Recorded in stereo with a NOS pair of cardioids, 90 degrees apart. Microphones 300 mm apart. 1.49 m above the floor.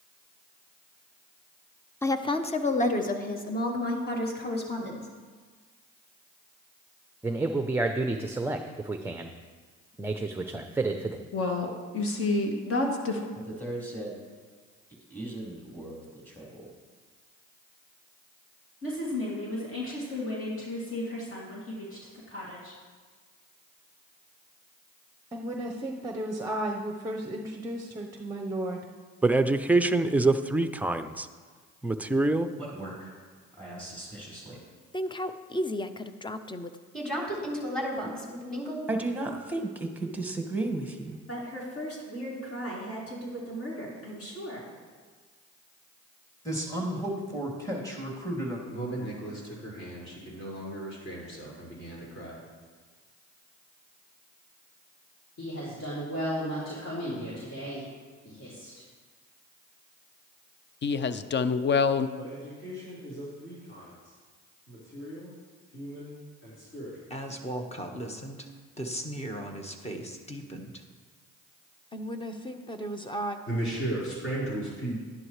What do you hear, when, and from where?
2.0 s a woman speaking: 10° left, 0.6 m; by 5.1 s 35° left, 3 m
7.2 s a man speaking: 10° right, 0.6 m
11.3 s a woman speaking: 45° left, 1.7 m
13.3 s a man speaking: 5° left, 4.5 m
18.8 s a woman speaking: 45° left, 2.5 m
25.3 s a woman speaking: 10° right, 0.9 m
29.2 s a man speaking: 5° right, 0.5 m
32.6 s a man speaking: 5° left, 5 m
34.9 s a woman speaking: 15° left, 0.6 m
36.9 s a woman speaking: 5° left, 3.5 m
38.9 s a woman speaking: 5° right, 1.6 m
41.3 s a woman speaking: 50° left, 4.5 m
46.5 s a man speaking: 10° left, 3.5 m
48.7 s a man speaking: 45° left, 5 m
55.4 s a woman speaking: 50° left, 3 m
60.8 s a woman speaking: 40° left, 0.6 m
62.2 s a man speaking: 40° left, 4.5 m
67.1 s a woman speaking: 20° left, 1.5 m
71.9 s a woman speaking: 15° left, 1.1 m
73.5 s a man speaking: 45° left, 4.5 m